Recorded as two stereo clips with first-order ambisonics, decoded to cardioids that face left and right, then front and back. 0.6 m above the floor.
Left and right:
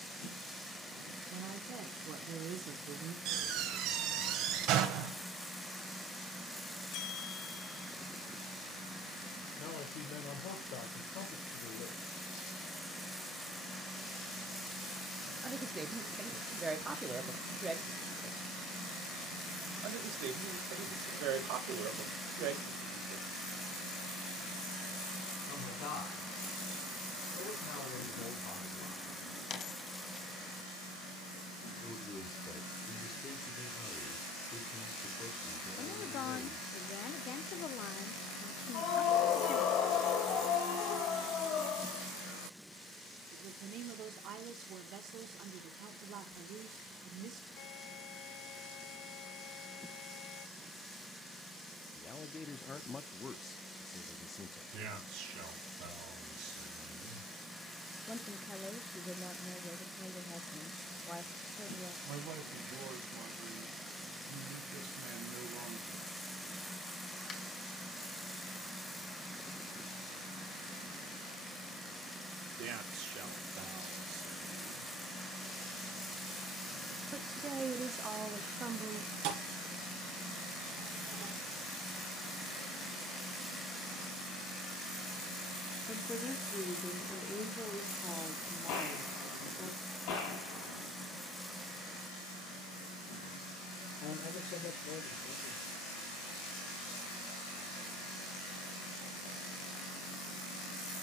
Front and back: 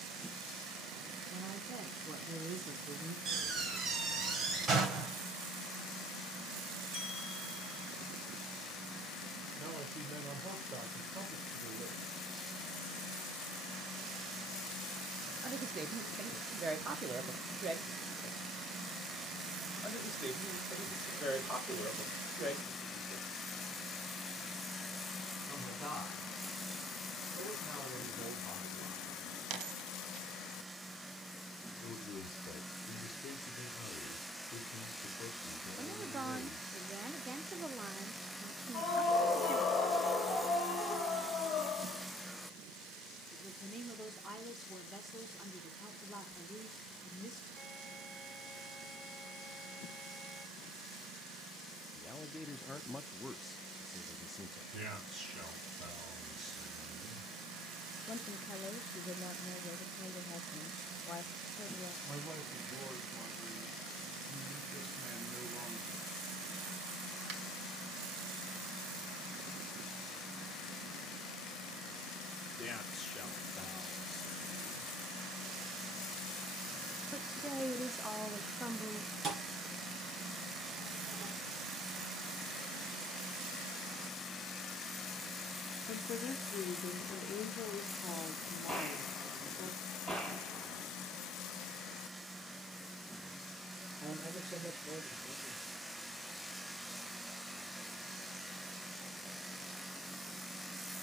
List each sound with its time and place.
1.3 s a woman speaking: 125° right, 1.5 m
3.2 s a door slam: 120° right, 1.9 m
6.9 s a bell: 120° left, 4.5 m
9.6 s a man speaking: 120° left, 2 m
15.4 s a woman speaking: 150° right, 1.0 m
19.8 s a woman speaking: 90° right, 3 m
25.5 s a man speaking: 85° left, 4 m
29.5 s a dropped coin: 145° left, 0.7 m
31.8 s a man speaking: 30° left, 1.5 m
35.8 s a woman speaking: 110° left, 0.7 m
38.7 s a scream: 65° left, 2 m
43.3 s a woman speaking: 100° right, 1.7 m
47.6 s a buzzer: 95° left, 6.5 m
52.0 s a man speaking: 60° left, 0.6 m
54.7 s a man speaking: 115° right, 5 m
58.1 s a woman speaking: 15° left, 0.6 m
62.0 s a man speaking: 115° right, 3.5 m
67.3 s a finger snap: 150° left, 2 m
72.6 s a man speaking: 75° right, 1.6 m
77.1 s a woman speaking: 95° right, 0.6 m
79.2 s a thud: 110° right, 3 m
85.9 s a woman speaking: 15° left, 1.4 m
88.7 s a gunshot: 105° left, 7 m
94.0 s a man speaking: 110° left, 5.5 m